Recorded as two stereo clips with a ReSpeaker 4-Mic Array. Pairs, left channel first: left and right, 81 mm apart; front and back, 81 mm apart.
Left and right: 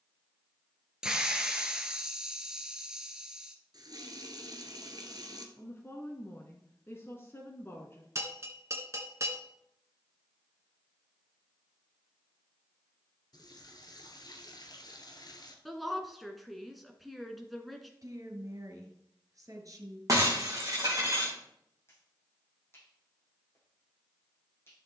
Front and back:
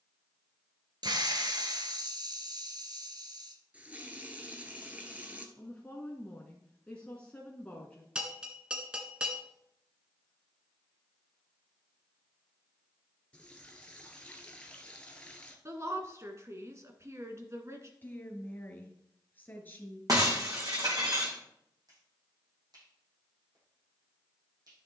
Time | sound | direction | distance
1.0 | a hiss | 170° right | 1.6 m
3.7 | a running tap | 110° right | 1.6 m
5.6 | a woman speaking | 60° left | 1.6 m
8.2 | a bell | 105° right | 1.6 m
13.3 | a running tap | 75° left | 1.6 m
15.7 | a woman speaking | straight behind | 1.6 m
18.0 | a woman speaking | 60° right | 2.5 m
20.1 | breaking glass | 135° right | 3 m
21.9 | a finger snap | 145° left | 7 m